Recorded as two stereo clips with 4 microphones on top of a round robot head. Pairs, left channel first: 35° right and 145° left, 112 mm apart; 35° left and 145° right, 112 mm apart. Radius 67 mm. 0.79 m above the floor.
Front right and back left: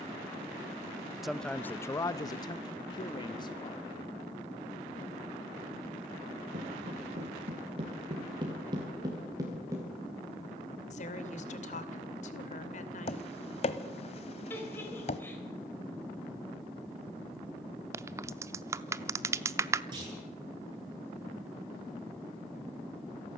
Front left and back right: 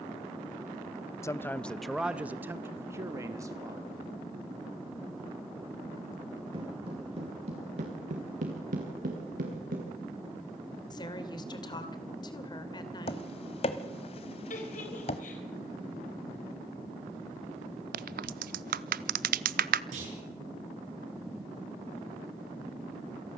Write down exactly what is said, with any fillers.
Sometimes the Torajas attempt to procure rain to supply. Sarah used to talk to her at night.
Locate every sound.
1.2 s a man speaking: 55° left, 0.5 m; by 3.9 s 85° right, 1.4 m
6.5 s footsteps: 165° left, 4 m; by 9.8 s 150° right, 5.5 m
10.9 s a woman speaking: 15° right, 2.5 m
13.1 s tapping: straight ahead, 1.1 m
14.5 s a giggle: 35° left, 4 m
17.9 s a crack: 150° right, 0.5 m
19.9 s a clunk: 160° right, 8.5 m